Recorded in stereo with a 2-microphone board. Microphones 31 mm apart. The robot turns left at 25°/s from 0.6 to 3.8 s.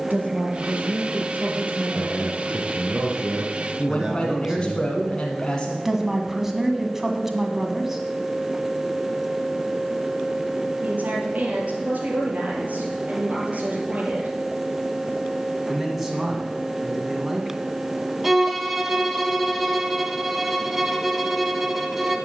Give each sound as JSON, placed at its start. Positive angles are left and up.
{"t": 0.1, "sound": "a woman speaking", "azimuth_deg": -80, "distance_m": 2.5}
{"t": 1.9, "sound": "a man speaking", "azimuth_deg": -115, "distance_m": 2.0}
{"t": 3.8, "sound": "a man speaking", "side_deg": 25, "distance_m": 1.6}
{"t": 5.8, "sound": "a woman speaking", "side_deg": -10, "distance_m": 1.6}
{"t": 10.8, "sound": "a woman speaking", "side_deg": -55, "distance_m": 4.0}
{"t": 15.7, "sound": "a man speaking", "side_deg": -5, "distance_m": 1.7}
{"t": 18.2, "sound": "a violin", "side_deg": -5, "distance_m": 0.9}